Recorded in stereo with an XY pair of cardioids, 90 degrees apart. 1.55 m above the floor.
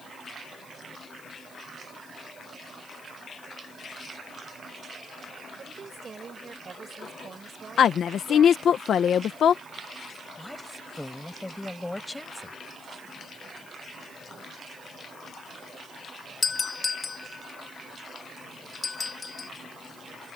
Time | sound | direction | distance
5.6 | a woman speaking | 45° right | ?
7.8 | a woman speaking | 65° left | ?
10.4 | a woman speaking | 10° left | ?
16.4 | a doorbell | 35° left | ?